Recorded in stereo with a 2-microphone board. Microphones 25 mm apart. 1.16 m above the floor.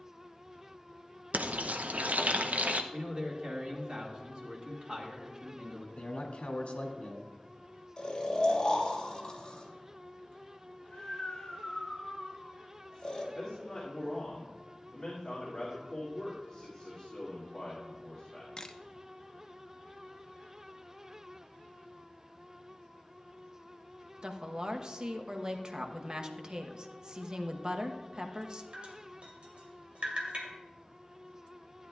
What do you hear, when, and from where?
1.3 s frying: 75° right (ahead or behind), 0.6 m
2.9 s a man speaking: 40° right (ahead or behind), 2 m
6.0 s a man speaking: 55° left (ahead or behind), 2 m
8.0 s snoring: 30° left (ahead or behind), 1.8 m
13.3 s a man speaking: 10° left (ahead or behind), 2.5 m
18.6 s a camera shutter: 25° left (ahead or behind), 0.5 m
24.2 s a woman speaking: 30° right (ahead or behind), 0.9 m
28.7 s dripping: 55° right (ahead or behind), 1.7 m